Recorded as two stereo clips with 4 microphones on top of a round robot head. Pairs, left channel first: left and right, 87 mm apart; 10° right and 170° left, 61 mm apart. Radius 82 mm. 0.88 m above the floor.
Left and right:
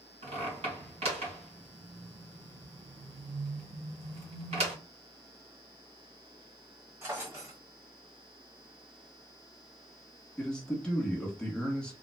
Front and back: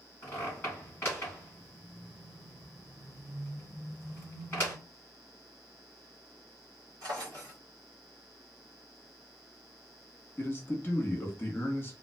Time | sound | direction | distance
0.2 | a squeak | 80° right | 1.5 m
7.0 | a drawer | 150° right | 1.3 m
10.4 | a man speaking | 15° left | 1.0 m